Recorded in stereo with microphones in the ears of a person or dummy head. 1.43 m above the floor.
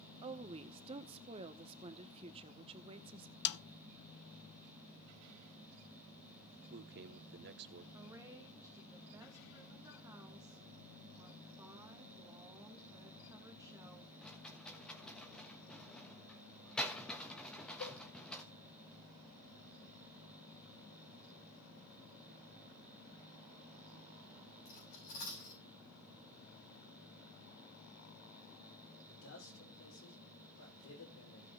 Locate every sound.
0.2 s a woman speaking: 30° right (ahead or behind), 0.8 m
3.5 s a snare drum: 55° left (ahead or behind), 0.7 m
6.5 s a man speaking: 55° right (ahead or behind), 1.1 m
7.9 s a woman speaking: 15° right (ahead or behind), 2 m
14.2 s a rattle: 5° left (ahead or behind), 1.3 m
17.8 s a cowbell: 70° left (ahead or behind), 5 m
24.6 s cutlery clinking: 50° left (ahead or behind), 6.5 m
29.1 s a man speaking: 80° left, 6 m